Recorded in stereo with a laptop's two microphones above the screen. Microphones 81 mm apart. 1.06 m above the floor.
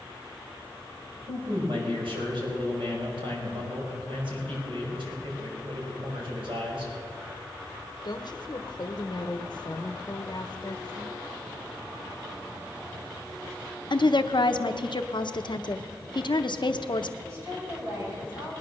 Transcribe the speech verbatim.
Don't move my dear sir, said the little man one time to Uncle, glancing eagerly at Mister Pickwick over the corners of his eyes. Don't you feel cold in that old cemetery? asked Betsy. Unto their cries my teacher paused attentive. He turned his face towards me.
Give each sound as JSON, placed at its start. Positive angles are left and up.
{"t": 1.3, "sound": "a man speaking", "side_deg": -85, "distance_m": 5.0}
{"t": 8.0, "sound": "a woman speaking", "side_deg": 55, "distance_m": 0.9}
{"t": 13.9, "sound": "a woman speaking", "side_deg": 65, "distance_m": 0.8}
{"t": 17.2, "sound": "a woman speaking", "side_deg": -40, "distance_m": 5.5}